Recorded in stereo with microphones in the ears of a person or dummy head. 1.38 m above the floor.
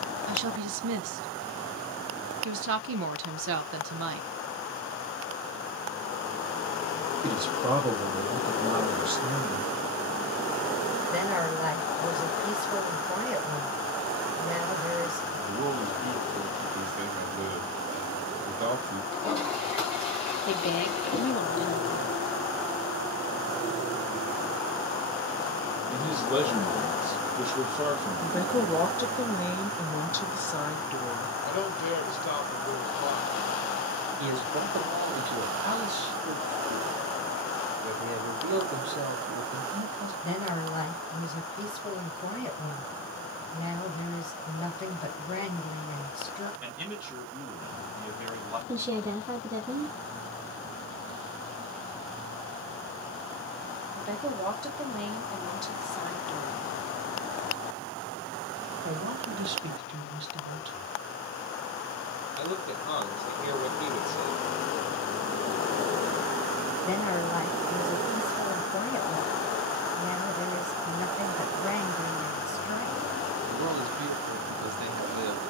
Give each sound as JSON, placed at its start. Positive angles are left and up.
{"t": 0.3, "sound": "a woman speaking", "side_deg": -55, "distance_m": 0.5}
{"t": 7.2, "sound": "a man speaking", "side_deg": -25, "distance_m": 1.1}
{"t": 11.1, "sound": "a woman speaking", "side_deg": -5, "distance_m": 2.0}
{"t": 15.5, "sound": "a man speaking", "side_deg": -40, "distance_m": 1.2}
{"t": 19.1, "sound": "a toilet flushing", "side_deg": 5, "distance_m": 1.6}
{"t": 20.5, "sound": "a woman speaking", "side_deg": 40, "distance_m": 0.9}
{"t": 25.9, "sound": "a man speaking", "side_deg": -5, "distance_m": 1.0}
{"t": 28.2, "sound": "a woman speaking", "side_deg": 15, "distance_m": 0.9}
{"t": 31.4, "sound": "a man speaking", "side_deg": 50, "distance_m": 1.4}
{"t": 34.2, "sound": "a man speaking", "side_deg": -55, "distance_m": 1.4}
{"t": 40.2, "sound": "a woman speaking", "side_deg": 25, "distance_m": 1.9}
{"t": 46.6, "sound": "a man speaking", "side_deg": -10, "distance_m": 2.0}
{"t": 48.7, "sound": "a woman speaking", "side_deg": -15, "distance_m": 0.5}
{"t": 54.0, "sound": "a woman speaking", "side_deg": 5, "distance_m": 1.7}
{"t": 58.8, "sound": "a man speaking", "side_deg": -60, "distance_m": 1.2}
{"t": 62.4, "sound": "a man speaking", "side_deg": 50, "distance_m": 1.3}
{"t": 66.8, "sound": "a woman speaking", "side_deg": 15, "distance_m": 1.1}
{"t": 73.5, "sound": "a man speaking", "side_deg": -80, "distance_m": 0.8}